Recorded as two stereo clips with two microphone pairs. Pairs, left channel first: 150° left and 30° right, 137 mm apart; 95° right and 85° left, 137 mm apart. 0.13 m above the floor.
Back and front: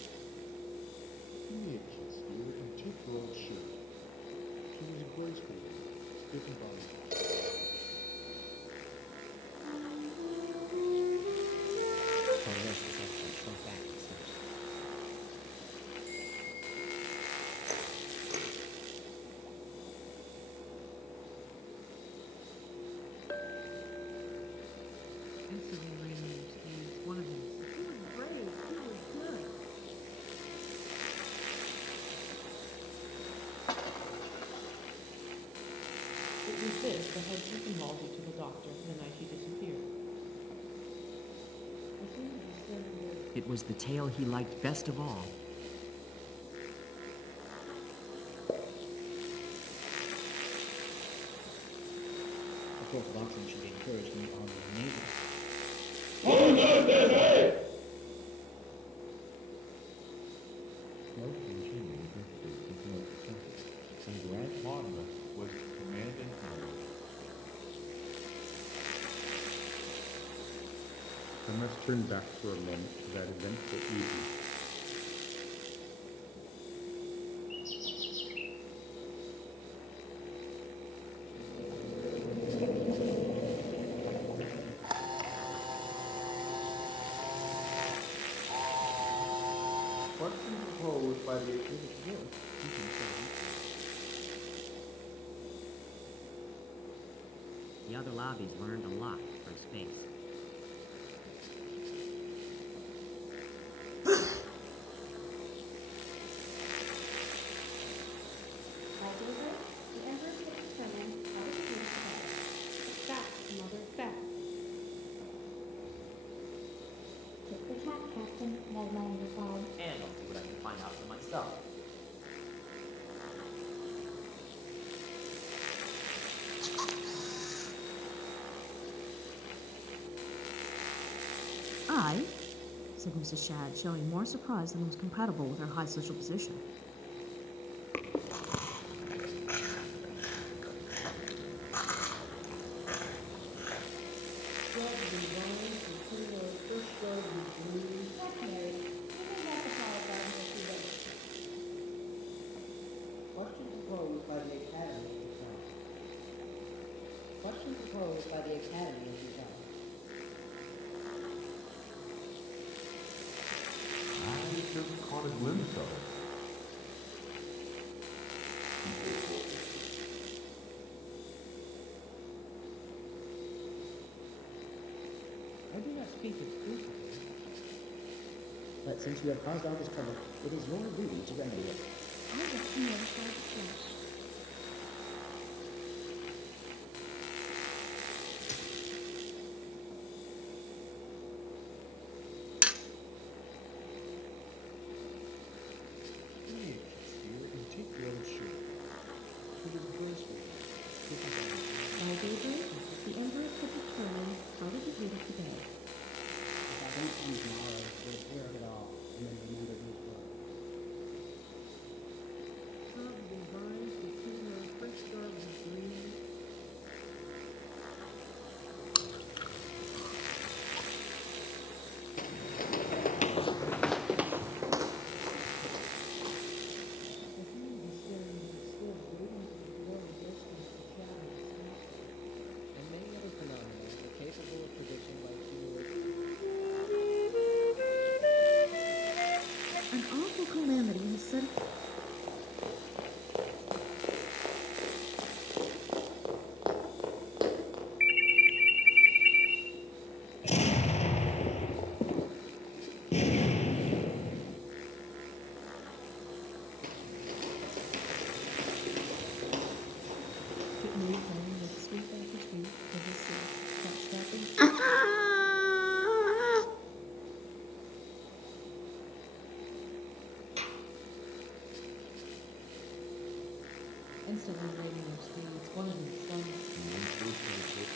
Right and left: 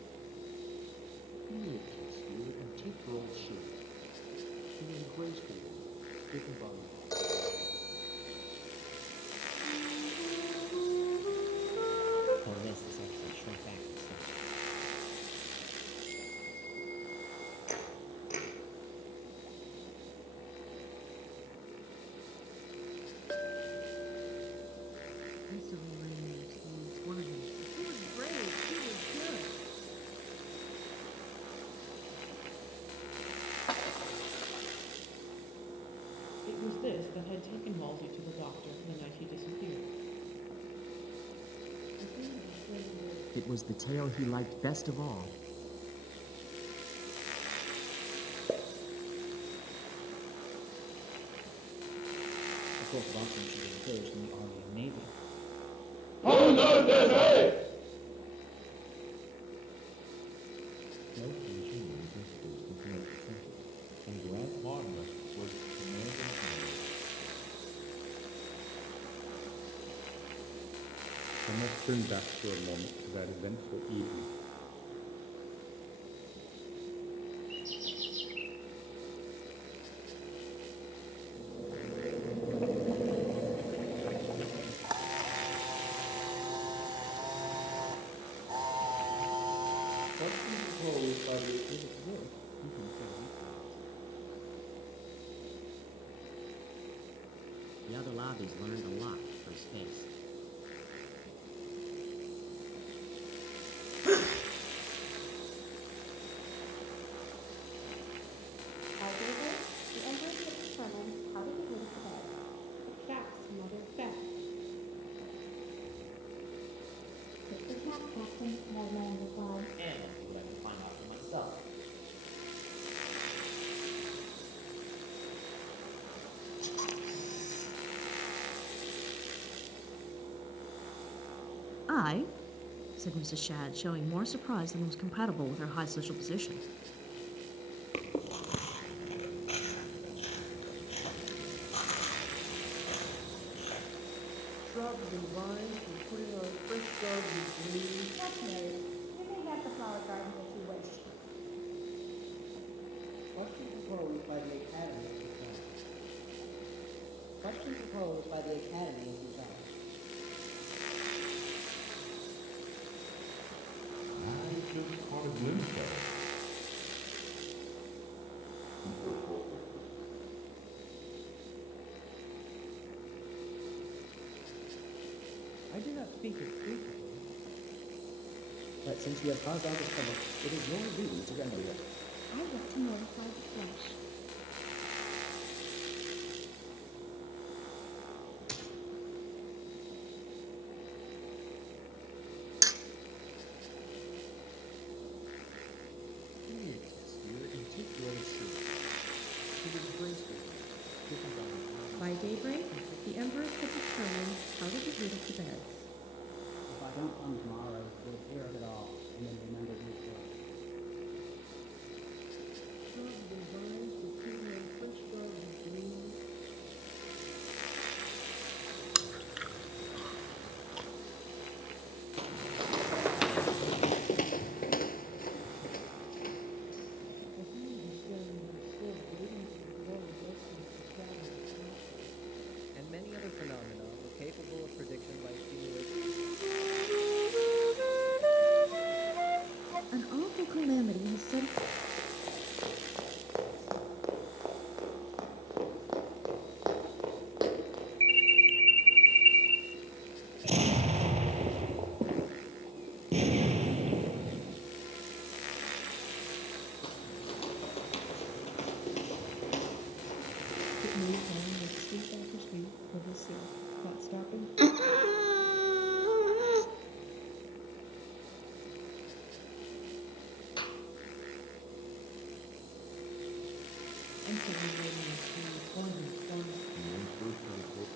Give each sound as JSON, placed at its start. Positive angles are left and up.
{"t": 1.5, "sound": "a man speaking", "azimuth_deg": 130, "distance_m": 4.0}
{"t": 7.1, "sound": "a phone ringing", "azimuth_deg": -30, "distance_m": 4.0}
{"t": 9.6, "sound": "a flute", "azimuth_deg": -50, "distance_m": 5.0}
{"t": 12.4, "sound": "a man speaking", "azimuth_deg": -115, "distance_m": 3.0}
{"t": 16.1, "sound": "a bell", "azimuth_deg": 75, "distance_m": 6.5}
{"t": 17.7, "sound": "a camera shutter", "azimuth_deg": -65, "distance_m": 8.0}
{"t": 23.3, "sound": "a clink", "azimuth_deg": -155, "distance_m": 1.0}
{"t": 25.5, "sound": "a woman speaking", "azimuth_deg": 75, "distance_m": 1.4}
{"t": 27.8, "sound": "a woman speaking", "azimuth_deg": -170, "distance_m": 1.3}
{"t": 33.7, "sound": "breaking glass", "azimuth_deg": -150, "distance_m": 8.0}
{"t": 36.5, "sound": "a woman speaking", "azimuth_deg": -110, "distance_m": 4.5}
{"t": 42.0, "sound": "a woman speaking", "azimuth_deg": 65, "distance_m": 6.5}
{"t": 43.4, "sound": "a man speaking", "azimuth_deg": -125, "distance_m": 1.3}
{"t": 48.5, "sound": "a pop", "azimuth_deg": 165, "distance_m": 1.5}
{"t": 52.8, "sound": "a man speaking", "azimuth_deg": 125, "distance_m": 3.5}
{"t": 56.2, "sound": "a shout", "azimuth_deg": -15, "distance_m": 3.5}
{"t": 61.2, "sound": "a man speaking", "azimuth_deg": 45, "distance_m": 3.0}
{"t": 64.6, "sound": "a man speaking", "azimuth_deg": -130, "distance_m": 4.5}
{"t": 71.5, "sound": "a man speaking", "azimuth_deg": 115, "distance_m": 2.5}
{"t": 77.5, "sound": "a bird", "azimuth_deg": 120, "distance_m": 3.5}
{"t": 81.4, "sound": "boiling", "azimuth_deg": -170, "distance_m": 6.5}
{"t": 84.8, "sound": "a camera shutter", "azimuth_deg": 25, "distance_m": 3.0}
{"t": 90.2, "sound": "a man speaking", "azimuth_deg": 60, "distance_m": 7.5}
{"t": 91.7, "sound": "a man speaking", "azimuth_deg": -90, "distance_m": 2.0}
{"t": 97.9, "sound": "a man speaking", "azimuth_deg": 80, "distance_m": 1.4}
{"t": 104.0, "sound": "a sneeze", "azimuth_deg": 20, "distance_m": 1.8}
{"t": 109.0, "sound": "a woman speaking", "azimuth_deg": -40, "distance_m": 6.5}
{"t": 112.9, "sound": "a woman speaking", "azimuth_deg": 60, "distance_m": 4.5}
{"t": 115.8, "sound": "a thud", "azimuth_deg": 40, "distance_m": 7.5}
{"t": 117.5, "sound": "a woman speaking", "azimuth_deg": -120, "distance_m": 5.5}
{"t": 119.8, "sound": "a man speaking", "azimuth_deg": 55, "distance_m": 8.0}
{"t": 126.6, "sound": "a camera shutter", "azimuth_deg": -120, "distance_m": 2.5}
{"t": 131.9, "sound": "a woman speaking", "azimuth_deg": -20, "distance_m": 1.2}
{"t": 137.9, "sound": "chewing", "azimuth_deg": -135, "distance_m": 3.0}
{"t": 144.7, "sound": "a woman speaking", "azimuth_deg": 0, "distance_m": 5.5}
{"t": 148.2, "sound": "a woman speaking", "azimuth_deg": 15, "distance_m": 6.0}
{"t": 153.4, "sound": "a man speaking", "azimuth_deg": 115, "distance_m": 5.0}
{"t": 157.4, "sound": "a man speaking", "azimuth_deg": 125, "distance_m": 5.0}
{"t": 164.0, "sound": "a man speaking", "azimuth_deg": 85, "distance_m": 8.0}
{"t": 168.8, "sound": "laughter", "azimuth_deg": -5, "distance_m": 6.0}
{"t": 175.7, "sound": "a man speaking", "azimuth_deg": -170, "distance_m": 2.5}
{"t": 178.8, "sound": "a man speaking", "azimuth_deg": -155, "distance_m": 3.5}
{"t": 182.3, "sound": "a woman speaking", "azimuth_deg": -65, "distance_m": 1.6}
{"t": 188.5, "sound": "a splash", "azimuth_deg": 180, "distance_m": 4.5}
{"t": 192.6, "sound": "hammering", "azimuth_deg": 40, "distance_m": 1.4}
{"t": 196.5, "sound": "a man speaking", "azimuth_deg": -40, "distance_m": 2.5}
{"t": 202.0, "sound": "a woman speaking", "azimuth_deg": 0, "distance_m": 2.5}
{"t": 206.7, "sound": "a man speaking", "azimuth_deg": -155, "distance_m": 3.0}
{"t": 212.9, "sound": "a woman speaking", "azimuth_deg": 105, "distance_m": 1.8}
{"t": 218.9, "sound": "chewing", "azimuth_deg": 175, "distance_m": 0.8}
{"t": 222.2, "sound": "footsteps", "azimuth_deg": 130, "distance_m": 1.0}
{"t": 227.4, "sound": "a woman speaking", "azimuth_deg": 140, "distance_m": 5.5}
{"t": 232.8, "sound": "a man speaking", "azimuth_deg": 170, "distance_m": 1.9}
{"t": 235.9, "sound": "a flute", "azimuth_deg": 165, "distance_m": 0.6}
{"t": 239.9, "sound": "a woman speaking", "azimuth_deg": 30, "distance_m": 1.7}
{"t": 241.6, "sound": "running footsteps", "azimuth_deg": 10, "distance_m": 7.5}
{"t": 248.0, "sound": "an alarm", "azimuth_deg": 50, "distance_m": 1.6}
{"t": 250.4, "sound": "an explosion", "azimuth_deg": 120, "distance_m": 2.5}
{"t": 256.8, "sound": "footsteps", "azimuth_deg": -40, "distance_m": 4.5}
{"t": 260.8, "sound": "a woman speaking", "azimuth_deg": -65, "distance_m": 3.0}
{"t": 264.6, "sound": "a scream", "azimuth_deg": 70, "distance_m": 1.5}
{"t": 270.6, "sound": "a gunshot", "azimuth_deg": -50, "distance_m": 2.5}
{"t": 274.3, "sound": "a woman speaking", "azimuth_deg": -90, "distance_m": 4.0}
{"t": 276.8, "sound": "a man speaking", "azimuth_deg": -25, "distance_m": 3.0}